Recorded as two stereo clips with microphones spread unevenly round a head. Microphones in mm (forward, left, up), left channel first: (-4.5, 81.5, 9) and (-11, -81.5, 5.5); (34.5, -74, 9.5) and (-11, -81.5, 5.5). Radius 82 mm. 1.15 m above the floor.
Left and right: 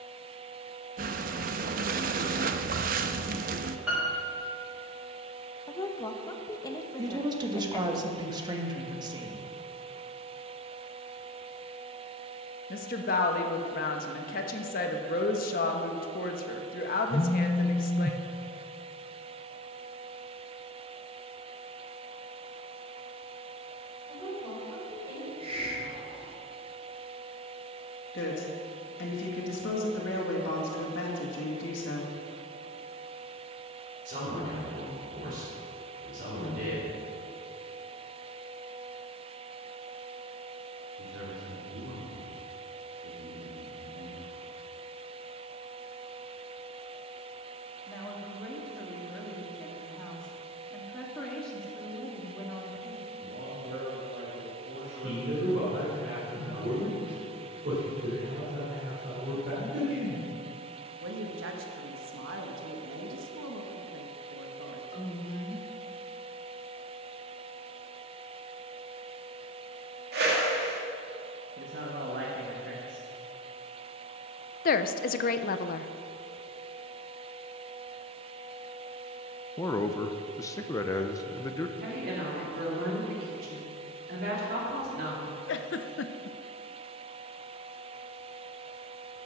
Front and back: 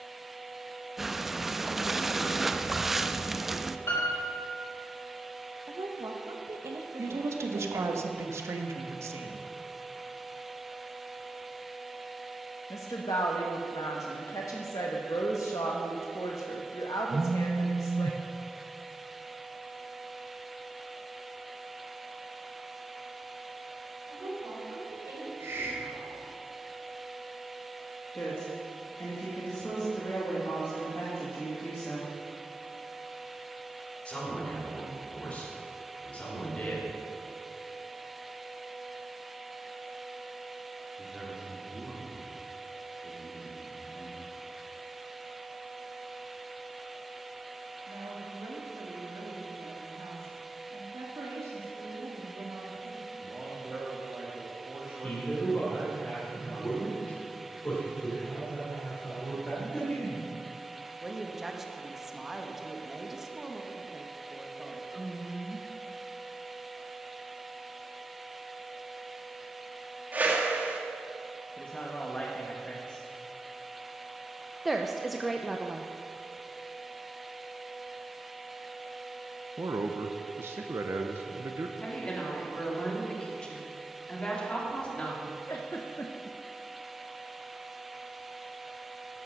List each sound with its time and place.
1.0 s breathing: 80° right, 0.6 m
3.9 s a piano: 10° right, 4.5 m
5.7 s a woman speaking: 155° left, 1.2 m
7.0 s a woman speaking: 160° right, 1.3 m
12.7 s a woman speaking: 50° left, 1.1 m
17.1 s a phone buzzing: 145° left, 0.5 m
24.1 s a woman speaking: 165° right, 4.5 m
25.4 s a hiss: 145° right, 1.9 m
28.1 s a woman speaking: 75° left, 2 m
34.0 s a man speaking: 55° right, 4.5 m
41.0 s a man speaking: 85° right, 2.5 m
47.9 s a woman speaking: 175° left, 1.8 m
53.2 s a man speaking: 115° right, 2.5 m
55.0 s a man speaking: 55° right, 3 m
61.0 s a woman speaking: 85° right, 1.3 m
64.9 s a woman speaking: 130° left, 2.5 m
70.1 s a whoosh: 120° right, 2 m
71.6 s a man speaking: 60° right, 1.4 m
74.7 s a woman speaking: 105° left, 0.6 m
79.6 s a man speaking: 160° left, 0.6 m
81.8 s a woman speaking: 60° right, 3.5 m
85.5 s a giggle: 80° left, 0.6 m